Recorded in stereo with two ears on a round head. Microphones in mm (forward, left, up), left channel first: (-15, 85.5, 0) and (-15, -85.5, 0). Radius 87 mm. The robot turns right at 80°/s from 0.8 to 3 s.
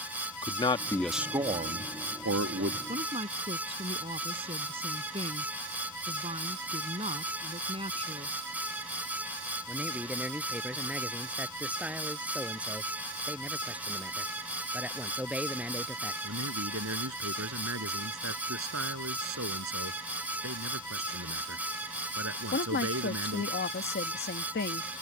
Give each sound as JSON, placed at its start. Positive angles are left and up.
{"t": 0.4, "sound": "a man speaking", "azimuth_deg": 155}
{"t": 2.9, "sound": "a woman speaking", "side_deg": -35}
{"t": 9.7, "sound": "a man speaking", "side_deg": -5}
{"t": 16.2, "sound": "a man speaking", "side_deg": -85}
{"t": 22.5, "sound": "a woman speaking", "side_deg": 50}